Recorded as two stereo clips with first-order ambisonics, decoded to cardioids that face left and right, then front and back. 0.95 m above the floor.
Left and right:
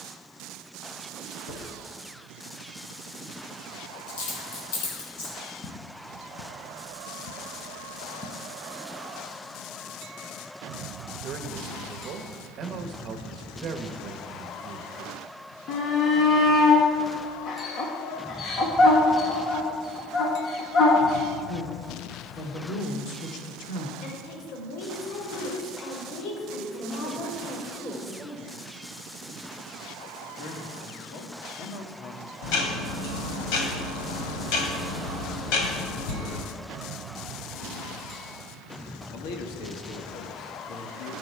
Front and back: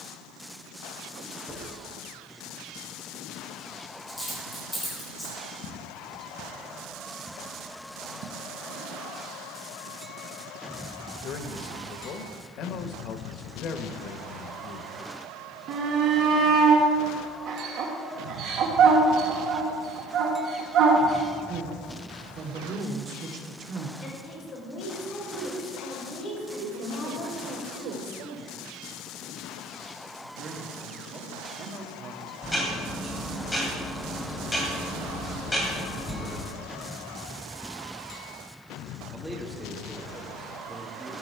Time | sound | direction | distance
1.5 | a dropped coin | 85° left | 6 m
5.6 | footsteps | 40° left | 2.5 m
11.2 | a man speaking | 40° right | 1.1 m
15.7 | a shout | 145° left | 1.6 m
21.5 | a man speaking | 130° left | 2 m
24.0 | a woman speaking | 65° left | 4 m
26.6 | a woman speaking | 175° right | 3.5 m
30.4 | a man speaking | 130° left | 1.7 m
32.4 | ticking | 85° left | 3 m
39.1 | a man speaking | 100° left | 1.9 m